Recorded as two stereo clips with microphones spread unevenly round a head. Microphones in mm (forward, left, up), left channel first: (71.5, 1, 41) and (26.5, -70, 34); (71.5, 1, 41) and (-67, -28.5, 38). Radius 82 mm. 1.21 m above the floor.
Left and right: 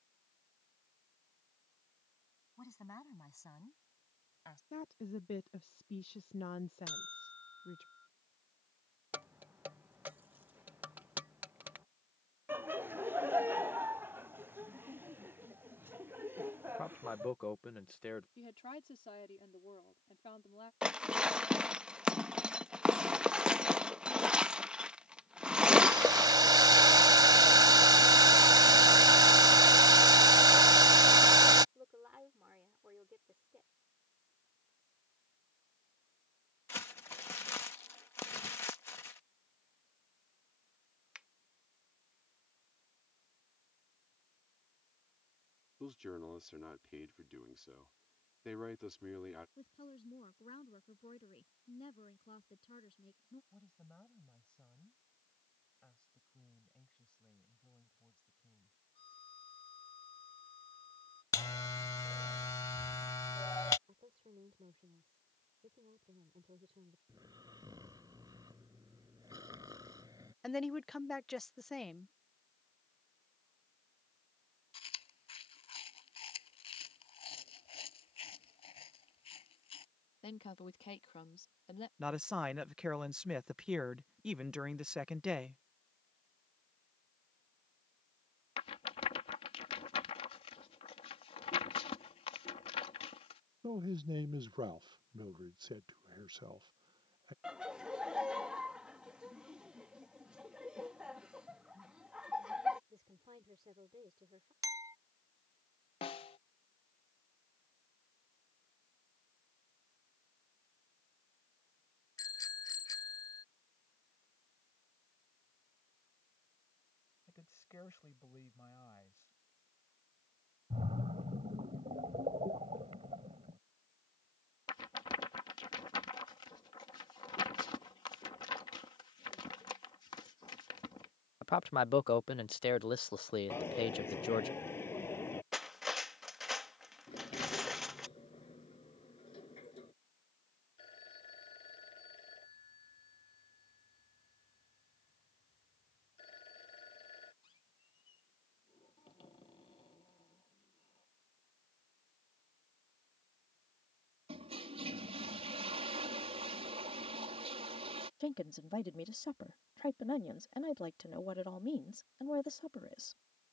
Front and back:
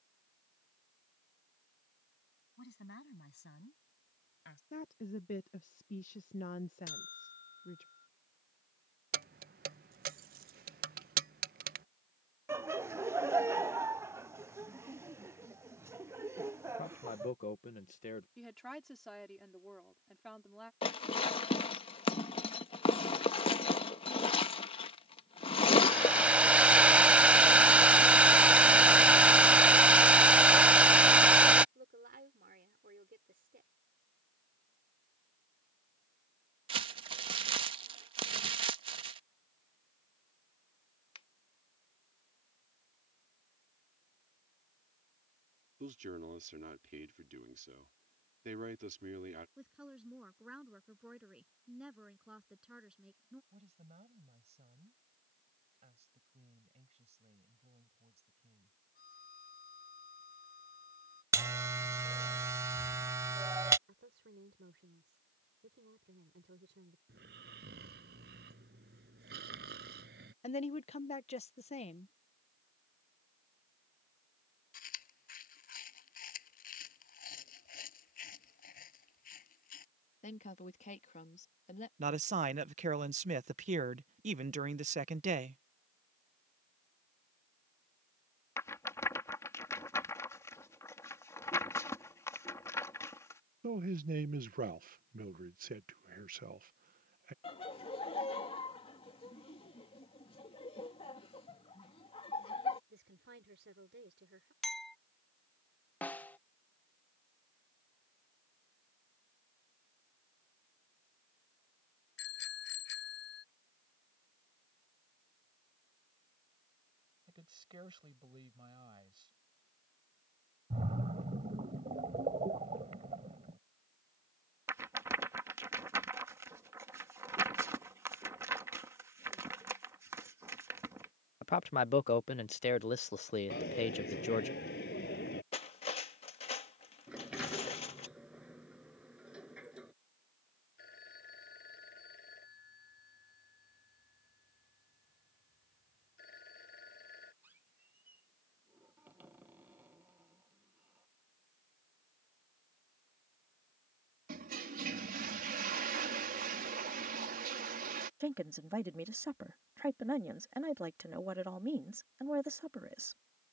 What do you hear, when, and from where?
2.6 s a woman speaking: 5° left; by 4.6 s 15° left
4.7 s a woman speaking: 55° left
6.9 s a buzzer: 20° right
9.1 s keys jangling: 155° left
12.5 s laughter: 120° right
16.7 s a man speaking: 20° right
18.4 s a woman speaking: 100° left
20.8 s dishes clattering: 40° right
25.8 s a hair dryer: 85° right
31.8 s a woman speaking: 155° left
36.7 s crumpling: 130° left
41.1 s a finger snap: 45° right
45.8 s a man speaking: 150° left
49.6 s a woman speaking: 105° left
53.5 s a woman speaking: 140° left
59.0 s a violin: 45° left
61.3 s a buzzer: 120° left
63.9 s a woman speaking: 165° right
67.1 s snoring: 165° left
70.4 s a woman speaking: 30° right
74.7 s chewing: 50° left
80.2 s a woman speaking: 55° left
82.0 s a man speaking: 155° left
88.6 s a rattle: 85° left
93.6 s a man speaking: 155° right
97.4 s laughter: 40° right
102.9 s a woman speaking: straight behind
104.6 s a clink: 75° right
106.0 s a snare drum: 90° left
112.2 s a bicycle bell: 15° left
117.3 s a man speaking: 130° left
120.7 s a splash: 120° right
124.7 s a rattle: 120° left
131.4 s a man speaking: 50° left
133.5 s a dropped coin: straight ahead
135.5 s cutlery clinking: 35° right
137.1 s a sliding door: 110° left
140.8 s a phone ringing: 45° left
147.4 s a squeak: 115° left
154.3 s a toilet flushing: 140° right
158.2 s a woman speaking: 115° left